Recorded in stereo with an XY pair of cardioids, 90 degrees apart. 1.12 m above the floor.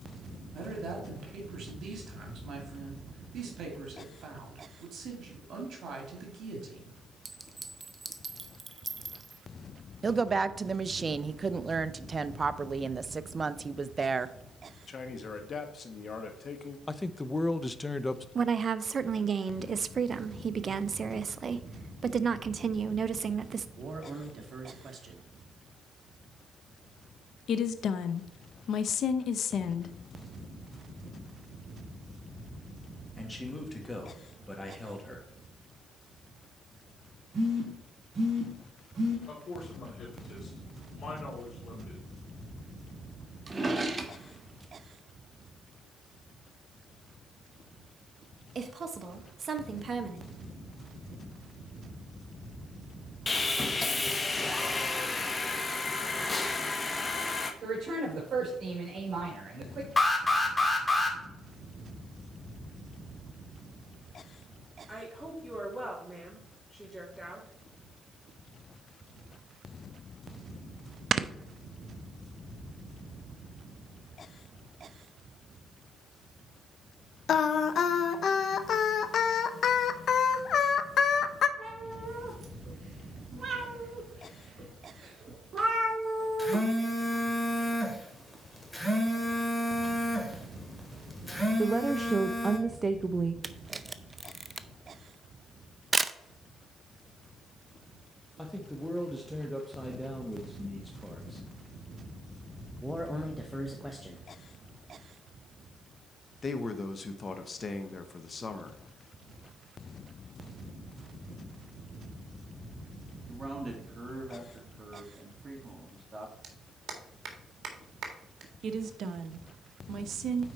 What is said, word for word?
Better that than papers in these times, my friend. These papers, if found, would send you untried to the guillotine. He'll go back to the machine. He couldn't learn to tend properly in the six months he was there. Chinese are adepts in the art of taking. I think the world is turned up. What I have certainly gained is freedom, he began seriously, but did not continue, noticing that this... War Org defers question. It is done. My sin is sinned. And she moved to go, but I held her. Of course, I'm not a hypnotist. My knowledge is limited. If possible, something permanent. The return of the first theme in A minor and the quick... I hope you are well, ma'am, she jerked out. Uh, uh, uh, uh, uh, uh, uh, The letter showed unmistakably. I think the world is turned upside downwards in these parts. War only defers a question. They were those who thought of staying there for the summer. Rounded curve after curve and frequently stopped. It is done. My sin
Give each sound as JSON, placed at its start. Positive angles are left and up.
{"t": 0.5, "sound": "a woman speaking", "azimuth_deg": -70, "distance_m": 2.5}
{"t": 7.2, "sound": "a clink", "azimuth_deg": -25, "distance_m": 0.9}
{"t": 10.0, "sound": "a woman speaking", "azimuth_deg": -35, "distance_m": 0.5}
{"t": 14.9, "sound": "a man speaking", "azimuth_deg": 50, "distance_m": 1.5}
{"t": 16.9, "sound": "a man speaking", "azimuth_deg": 20, "distance_m": 0.7}
{"t": 18.4, "sound": "a woman speaking", "azimuth_deg": -45, "distance_m": 0.6}
{"t": 23.8, "sound": "a man speaking", "azimuth_deg": -50, "distance_m": 2.0}
{"t": 27.5, "sound": "a woman speaking", "azimuth_deg": 65, "distance_m": 0.7}
{"t": 33.2, "sound": "a man speaking", "azimuth_deg": 15, "distance_m": 2.0}
{"t": 37.3, "sound": "a phone buzzing", "azimuth_deg": -50, "distance_m": 2.5}
{"t": 39.3, "sound": "a man speaking", "azimuth_deg": 65, "distance_m": 3.0}
{"t": 43.5, "sound": "a drawer", "azimuth_deg": -30, "distance_m": 1.3}
{"t": 48.5, "sound": "a woman speaking", "azimuth_deg": -45, "distance_m": 1.4}
{"t": 53.3, "sound": "sawing", "azimuth_deg": 30, "distance_m": 1.2}
{"t": 57.6, "sound": "a woman speaking", "azimuth_deg": -55, "distance_m": 4.0}
{"t": 60.0, "sound": "an alarm", "azimuth_deg": 20, "distance_m": 1.9}
{"t": 64.9, "sound": "a woman speaking", "azimuth_deg": 5, "distance_m": 3.0}
{"t": 71.1, "sound": "snoring", "azimuth_deg": -60, "distance_m": 0.6}
{"t": 77.3, "sound": "singing", "azimuth_deg": 60, "distance_m": 0.7}
{"t": 81.6, "sound": "a cat meowing", "azimuth_deg": -45, "distance_m": 3.0}
{"t": 86.4, "sound": "a phone buzzing", "azimuth_deg": 5, "distance_m": 2.0}
{"t": 91.6, "sound": "a woman speaking", "azimuth_deg": -25, "distance_m": 0.6}
{"t": 93.4, "sound": "a camera shutter", "azimuth_deg": -25, "distance_m": 0.6}
{"t": 98.4, "sound": "a man speaking", "azimuth_deg": 5, "distance_m": 1.3}
{"t": 102.8, "sound": "a man speaking", "azimuth_deg": 5, "distance_m": 1.2}
{"t": 106.4, "sound": "a man speaking", "azimuth_deg": 40, "distance_m": 1.1}
{"t": 113.3, "sound": "a man speaking", "azimuth_deg": -30, "distance_m": 2.0}
{"t": 116.4, "sound": "a clap", "azimuth_deg": -65, "distance_m": 1.7}
{"t": 118.6, "sound": "a woman speaking", "azimuth_deg": -65, "distance_m": 1.0}